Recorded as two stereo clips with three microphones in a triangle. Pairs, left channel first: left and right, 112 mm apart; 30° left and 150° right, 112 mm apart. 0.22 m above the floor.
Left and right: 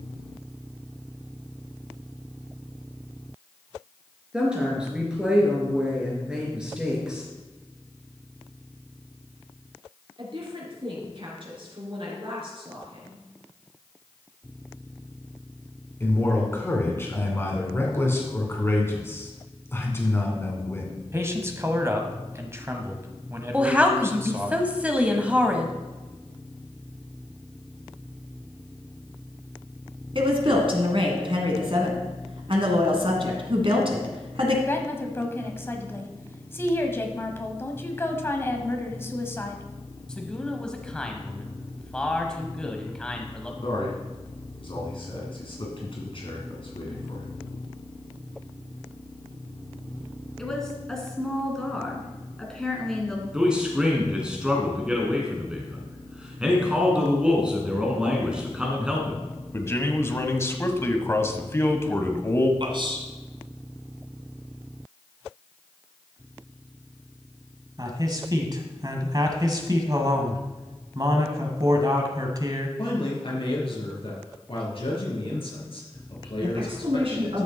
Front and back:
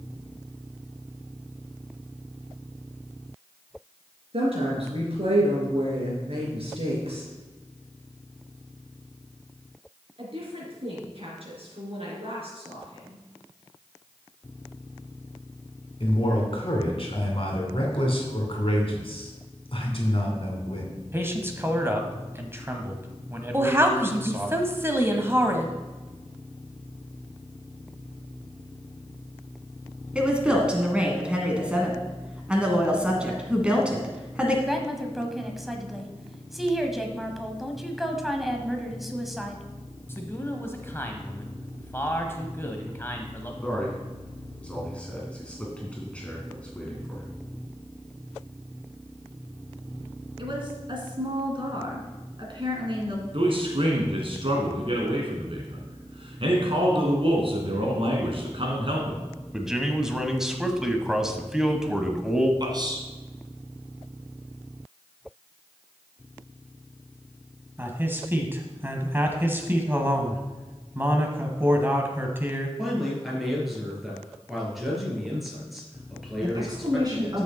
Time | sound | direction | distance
4.3 | a woman speaking | 170° right | 4 m
10.2 | a woman speaking | 125° right | 4 m
16.0 | a man speaking | 30° left | 2.5 m
21.1 | a man speaking | 115° right | 1.1 m
23.5 | a woman speaking | 145° right | 1.0 m
30.1 | a woman speaking | 70° right | 2.0 m
34.7 | a woman speaking | 125° left | 1.3 m
40.1 | a man speaking | 20° left | 1.0 m
43.6 | a man speaking | 105° left | 2.5 m
50.4 | a woman speaking | 175° left | 2.5 m
53.3 | a man speaking | 170° right | 2.0 m
59.5 | a man speaking | 130° left | 1.0 m
62.6 | a man speaking | 115° right | 1.9 m
67.8 | a man speaking | 95° right | 1.4 m
72.8 | a man speaking | 120° left | 4 m
76.4 | a woman speaking | 105° right | 2 m